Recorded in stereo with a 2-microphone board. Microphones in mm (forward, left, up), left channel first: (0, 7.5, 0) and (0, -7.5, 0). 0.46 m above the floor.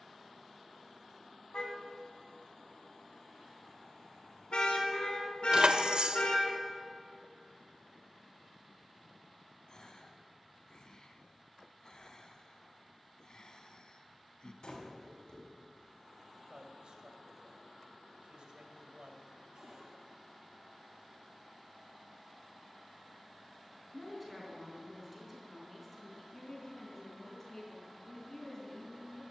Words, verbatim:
Another terrible one I heard is due to coffee, so keep your good cannabis in a cold table for years that you can enjoy.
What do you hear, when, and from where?
1.5 s a car horn: 50° left (ahead or behind), 2 m; by 6.5 s 70° left (ahead or behind), 3.5 m
5.5 s keys jangling: 60° right (ahead or behind), 1.0 m
9.7 s a gasp: 60° left (ahead or behind), 1.3 m
14.6 s breathing: 60° left (ahead or behind), 3.5 m
16.3 s a man speaking: 55° right (ahead or behind), 2.5 m
19.6 s a cupboard door: 75° right (ahead or behind), 3.5 m
23.9 s a woman speaking: 15° right (ahead or behind), 5 m
26.3 s a woman speaking: 10° left (ahead or behind), 4.5 m